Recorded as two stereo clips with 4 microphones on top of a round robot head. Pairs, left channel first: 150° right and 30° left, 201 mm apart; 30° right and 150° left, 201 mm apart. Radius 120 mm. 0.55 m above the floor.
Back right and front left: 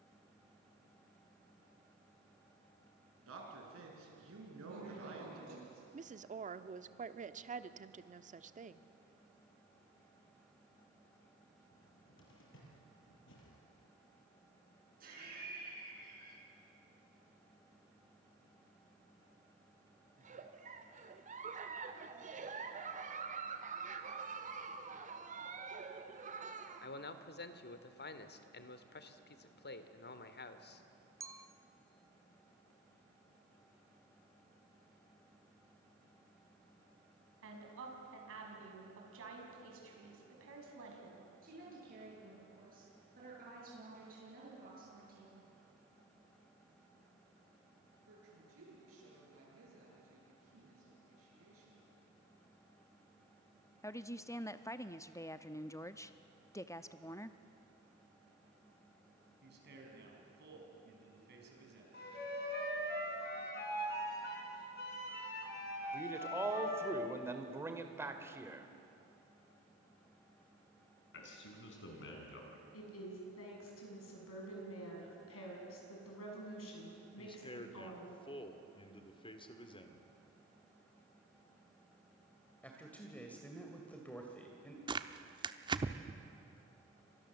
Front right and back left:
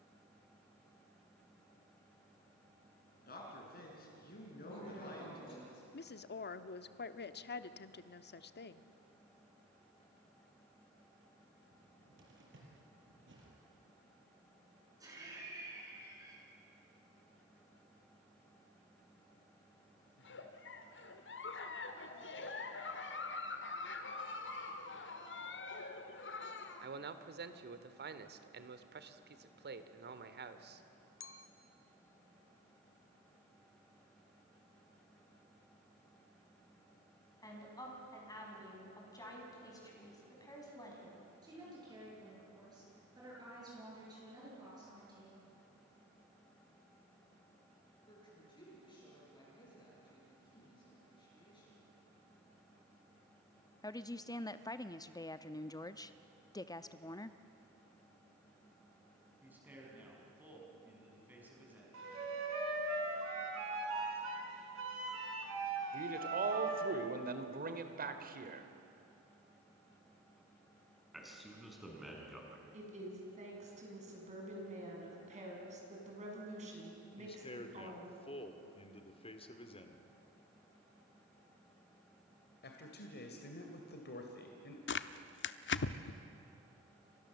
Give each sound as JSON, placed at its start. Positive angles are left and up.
{"t": 3.3, "sound": "a man speaking", "azimuth_deg": 15, "distance_m": 6.5}
{"t": 4.6, "sound": "a woman speaking", "azimuth_deg": 20, "distance_m": 9.5}
{"t": 5.9, "sound": "a woman speaking", "azimuth_deg": -15, "distance_m": 1.0}
{"t": 11.7, "sound": "a cupboard door", "azimuth_deg": 180, "distance_m": 5.5}
{"t": 15.0, "sound": "laughter", "azimuth_deg": 75, "distance_m": 8.0}
{"t": 20.2, "sound": "a giggle", "azimuth_deg": -20, "distance_m": 1.8}
{"t": 26.8, "sound": "a man speaking", "azimuth_deg": 180, "distance_m": 1.7}
{"t": 31.2, "sound": "a clink", "azimuth_deg": -45, "distance_m": 1.4}
{"t": 37.4, "sound": "a woman speaking", "azimuth_deg": 45, "distance_m": 6.0}
{"t": 41.4, "sound": "a woman speaking", "azimuth_deg": 80, "distance_m": 9.0}
{"t": 48.1, "sound": "a woman speaking", "azimuth_deg": 40, "distance_m": 9.5}
{"t": 53.8, "sound": "a woman speaking", "azimuth_deg": -85, "distance_m": 0.7}
{"t": 59.4, "sound": "a man speaking", "azimuth_deg": 70, "distance_m": 5.5}
{"t": 61.9, "sound": "a flute", "azimuth_deg": 170, "distance_m": 6.5}
{"t": 65.9, "sound": "a man speaking", "azimuth_deg": 110, "distance_m": 2.5}
{"t": 71.1, "sound": "a man speaking", "azimuth_deg": -120, "distance_m": 5.5}
{"t": 72.7, "sound": "a woman speaking", "azimuth_deg": -155, "distance_m": 6.5}
{"t": 77.2, "sound": "a man speaking", "azimuth_deg": -90, "distance_m": 2.0}
{"t": 82.6, "sound": "a man speaking", "azimuth_deg": -65, "distance_m": 2.5}
{"t": 84.9, "sound": "tearing paper", "azimuth_deg": -35, "distance_m": 0.9}